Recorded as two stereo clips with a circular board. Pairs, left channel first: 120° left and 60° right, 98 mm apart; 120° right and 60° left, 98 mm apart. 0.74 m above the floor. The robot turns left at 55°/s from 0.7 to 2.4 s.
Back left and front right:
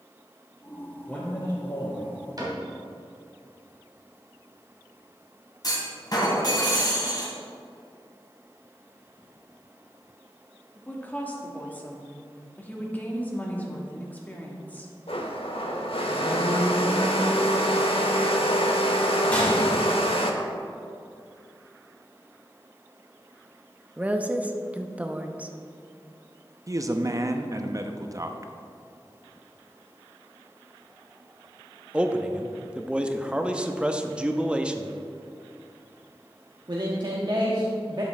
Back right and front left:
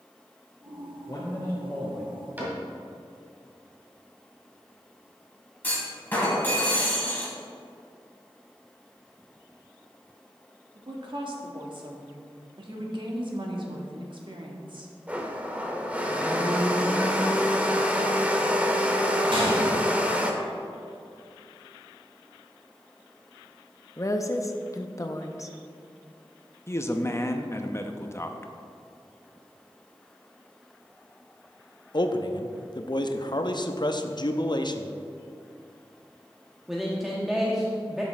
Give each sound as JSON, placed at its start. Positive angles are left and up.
{"t": 1.1, "sound": "a man speaking", "azimuth_deg": -160, "distance_m": 3.0}
{"t": 2.4, "sound": "a cupboard door", "azimuth_deg": -10, "distance_m": 2.5}
{"t": 5.6, "sound": "a clunk", "azimuth_deg": 170, "distance_m": 2.5}
{"t": 10.8, "sound": "a woman speaking", "azimuth_deg": 50, "distance_m": 1.5}
{"t": 15.1, "sound": "a blender", "azimuth_deg": 135, "distance_m": 0.9}
{"t": 19.3, "sound": "a gunshot", "azimuth_deg": 45, "distance_m": 2.0}
{"t": 24.0, "sound": "a woman speaking", "azimuth_deg": -125, "distance_m": 0.6}
{"t": 26.7, "sound": "a man speaking", "azimuth_deg": -80, "distance_m": 0.6}
{"t": 31.9, "sound": "a man speaking", "azimuth_deg": -135, "distance_m": 0.6}
{"t": 36.7, "sound": "a man speaking", "azimuth_deg": -25, "distance_m": 0.9}